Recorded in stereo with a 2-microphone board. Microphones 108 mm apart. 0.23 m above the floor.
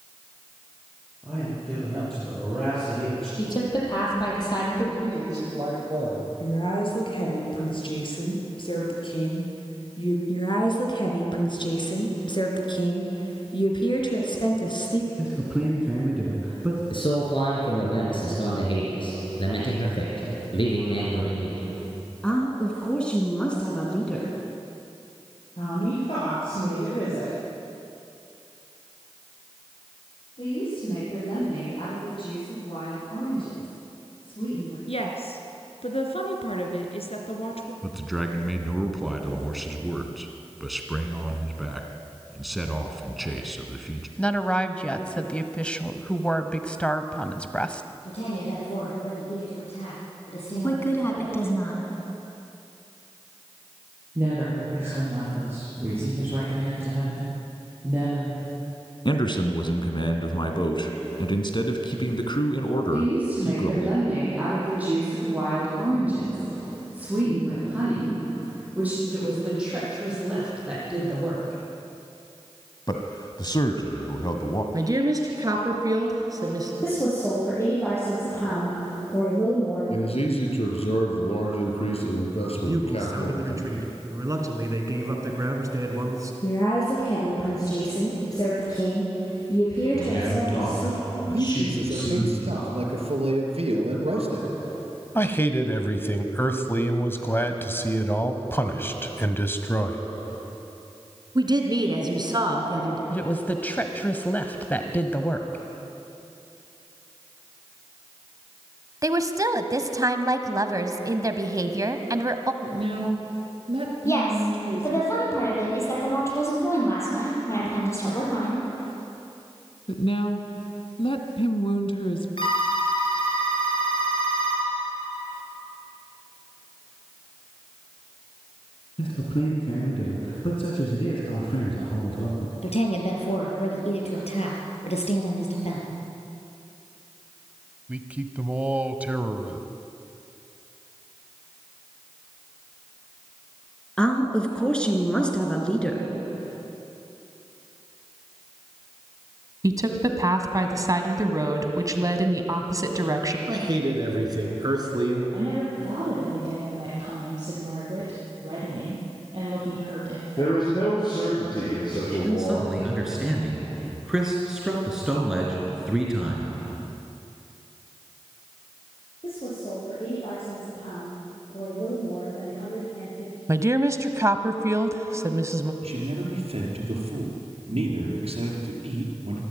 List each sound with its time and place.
1.2 s a man speaking: 5° left (ahead or behind), 7.5 m
3.4 s a woman speaking: 40° left (ahead or behind), 7 m
5.0 s a man speaking: 35° right (ahead or behind), 7 m
6.4 s a woman speaking: 55° left (ahead or behind), 5.5 m
10.3 s a woman speaking: 45° left (ahead or behind), 4 m
15.2 s a man speaking: 10° right (ahead or behind), 3 m
16.9 s a man speaking: 50° left (ahead or behind), 4 m
22.2 s a woman speaking: 10° left (ahead or behind), 2.5 m
25.6 s a woman speaking: 50° left (ahead or behind), 6 m
30.4 s a woman speaking: 50° left (ahead or behind), 9 m
34.9 s a woman speaking: 70° left (ahead or behind), 2.5 m
37.8 s a man speaking: centre (ahead or behind), 2 m
44.2 s a woman speaking: 10° left (ahead or behind), 1.0 m
48.0 s a woman speaking: 75° left (ahead or behind), 8.5 m
50.6 s a woman speaking: 20° left (ahead or behind), 2.5 m
54.1 s a woman speaking: 20° right (ahead or behind), 6.5 m
59.0 s a man speaking: 50° left (ahead or behind), 2 m
62.9 s a woman speaking: 15° right (ahead or behind), 8.5 m
69.1 s a woman speaking: 5° right (ahead or behind), 9 m
72.9 s a man speaking: 40° left (ahead or behind), 1.3 m
74.7 s a woman speaking: 35° right (ahead or behind), 3.5 m
76.8 s a woman speaking: 25° left (ahead or behind), 6.5 m
79.9 s a man speaking: 65° left (ahead or behind), 4 m
82.6 s a man speaking: 30° right (ahead or behind), 3.5 m
86.4 s a woman speaking: 35° left (ahead or behind), 5 m
89.9 s a man speaking: 40° left (ahead or behind), 7 m
91.3 s a man speaking: 65° right (ahead or behind), 4.5 m
95.2 s a man speaking: 20° left (ahead or behind), 1.4 m
101.3 s a woman speaking: 40° right (ahead or behind), 3 m
103.1 s a woman speaking: 15° left (ahead or behind), 1.1 m
109.0 s a woman speaking: 35° right (ahead or behind), 1.3 m
112.6 s a woman speaking: 55° right (ahead or behind), 4 m
114.0 s a woman speaking: 25° left (ahead or behind), 6.5 m
119.9 s a woman speaking: 55° left (ahead or behind), 1.8 m
122.4 s a phone ringing: 50° left (ahead or behind), 3 m
129.0 s a man speaking: 55° left (ahead or behind), 3 m
132.6 s a woman speaking: 75° left (ahead or behind), 4.5 m
137.9 s a man speaking: 15° right (ahead or behind), 1.1 m
144.0 s a woman speaking: 10° left (ahead or behind), 3 m
149.6 s a woman speaking: 35° right (ahead or behind), 2.0 m
153.5 s a man speaking: 40° right (ahead or behind), 3.5 m
155.3 s a woman speaking: 40° right (ahead or behind), 5 m
160.4 s a man speaking: 45° left (ahead or behind), 4.5 m
162.2 s a man speaking: 5° right (ahead or behind), 3 m
169.2 s a woman speaking: 60° left (ahead or behind), 7.5 m
173.5 s a woman speaking: 30° right (ahead or behind), 1.1 m
175.8 s a man speaking: 65° right (ahead or behind), 4.5 m